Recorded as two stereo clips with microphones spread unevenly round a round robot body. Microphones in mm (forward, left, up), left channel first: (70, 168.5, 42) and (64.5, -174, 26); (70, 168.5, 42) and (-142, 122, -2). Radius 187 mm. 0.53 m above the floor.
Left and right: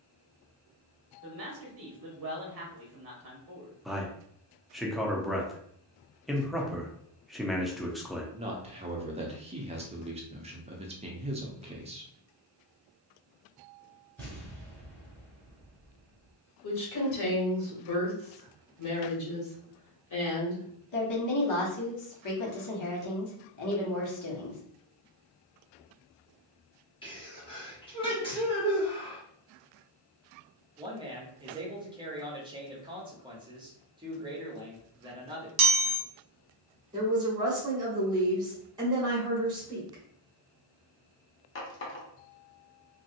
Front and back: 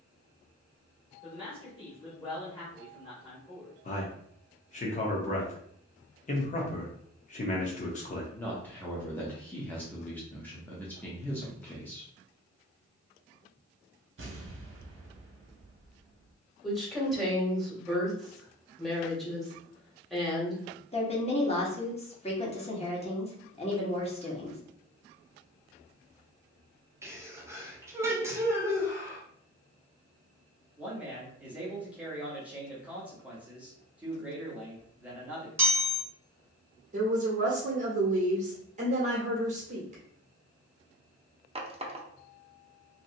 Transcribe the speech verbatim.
I. She caught her breath. Improper, she managed to exclaim. Not, however, that he has the least notion of its being his own case. Which contains births, marriages, and... There have been many lawsuits, frequent disinheritings, and even worse doings. One man is able to carry on a chain of consequences to a greater length than another. There was a rustling of the leaves, and then I heard her speak.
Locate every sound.
1.2 s a man speaking: 65° right, 0.9 m
3.9 s a man speaking: 10° right, 0.6 m
8.3 s a man speaking: 90° right, 0.7 m
14.2 s an explosion: 175° left, 1.0 m
16.6 s a woman speaking: 110° left, 1.8 m
20.9 s a woman speaking: 80° left, 1.3 m
27.0 s a sneeze: 155° left, 1.3 m
30.8 s a man speaking: 130° right, 0.9 m
35.6 s a chime: 105° right, 0.9 m
36.9 s a woman speaking: 160° right, 1.1 m
41.5 s a running tap: 140° left, 0.8 m